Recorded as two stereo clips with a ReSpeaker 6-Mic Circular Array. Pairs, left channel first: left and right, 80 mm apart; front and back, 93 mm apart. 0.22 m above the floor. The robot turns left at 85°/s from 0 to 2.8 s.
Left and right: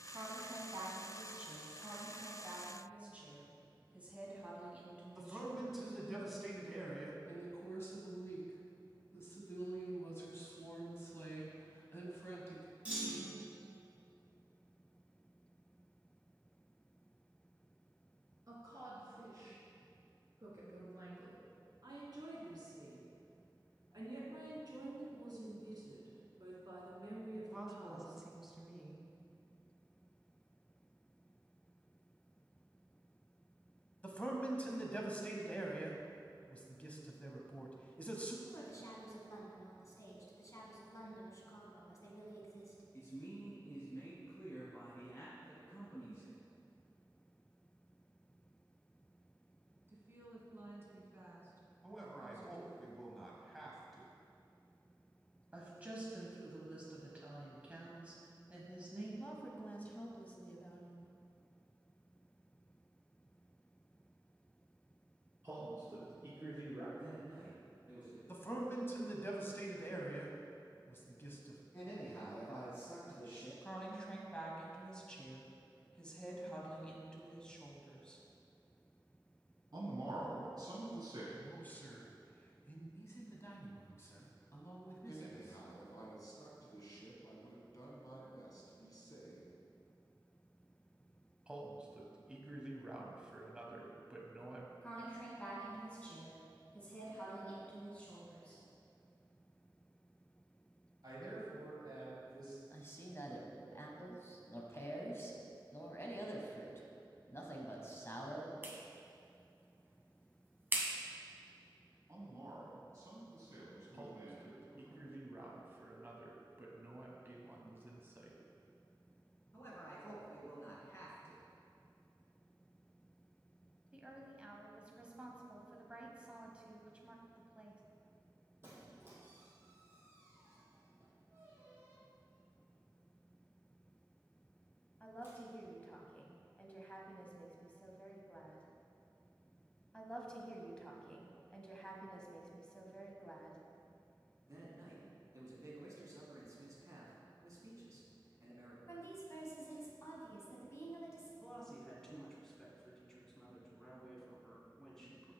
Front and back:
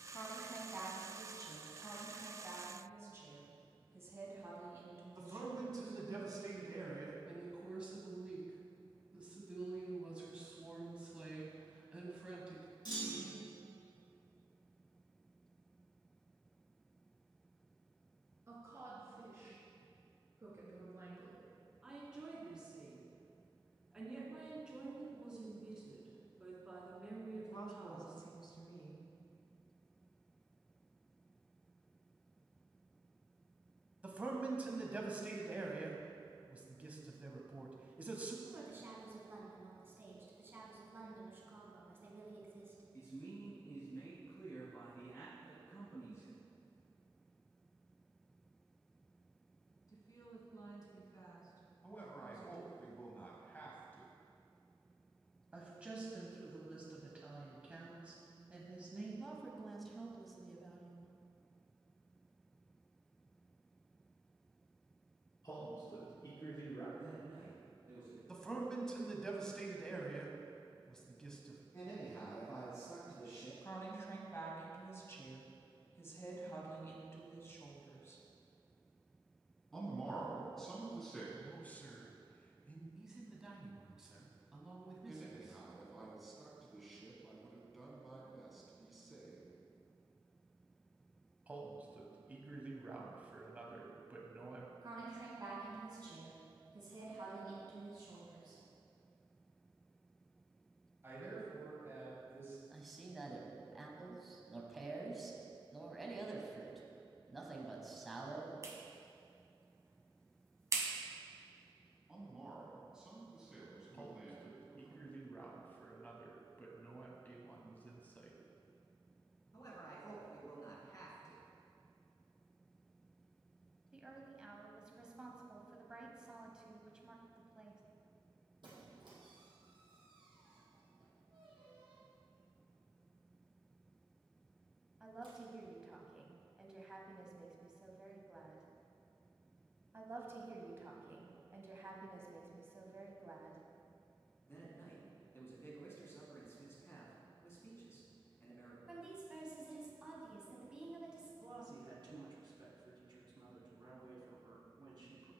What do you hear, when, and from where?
0.1 s a woman speaking: 50° right, 1.5 m; by 1.7 s 175° left, 1.5 m
1.8 s a woman speaking: 60° right, 1.8 m; by 6.0 s 150° right, 1.8 m
5.2 s a man speaking: 175° right, 1.7 m
7.2 s a woman speaking: 110° left, 1.6 m
12.8 s a clunk: 20° right, 2.5 m
18.5 s a woman speaking: 125° right, 2.5 m
21.8 s a woman speaking: 100° right, 2.5 m
27.3 s a woman speaking: 5° right, 1.4 m
34.0 s a man speaking: 130° left, 1.0 m
38.5 s a woman speaking: 120° left, 1.7 m
42.9 s a man speaking: 45° left, 1.7 m
49.9 s a woman speaking: 35° right, 1.9 m
51.8 s a man speaking: straight ahead, 1.0 m
55.5 s a woman speaking: 125° right, 1.3 m
59.2 s a woman speaking: 85° left, 1.0 m
65.4 s a man speaking: 30° right, 2 m
67.0 s a man speaking: 155° right, 3 m
68.3 s a man speaking: 75° left, 1.1 m
71.7 s a man speaking: 45° left, 1.7 m
73.6 s a woman speaking: 20° left, 1.4 m
79.7 s a man speaking: 90° right, 1.6 m
81.3 s a man speaking: 50° left, 1.1 m
83.0 s a man speaking: 100° left, 1.2 m
85.0 s a man speaking: 90° left, 1.9 m
91.5 s a man speaking: 145° right, 1.0 m
94.8 s a woman speaking: 160° left, 2.5 m
101.0 s a man speaking: 120° right, 3 m
102.7 s a man speaking: 90° left, 1.1 m
108.6 s a clap: 145° right, 1.1 m
112.1 s a man speaking: 105° right, 1.8 m
113.9 s a man speaking: 55° right, 1.3 m
119.5 s a man speaking: 40° left, 2.5 m
123.9 s a woman speaking: 120° right, 0.9 m
128.6 s a squeak: 150° right, 2.5 m
135.0 s a woman speaking: 110° left, 1.1 m
139.9 s a woman speaking: 160° left, 1.1 m
144.5 s a man speaking: 55° right, 2 m
148.9 s a woman speaking: 105° left, 1.5 m
151.4 s a woman speaking: 170° left, 2 m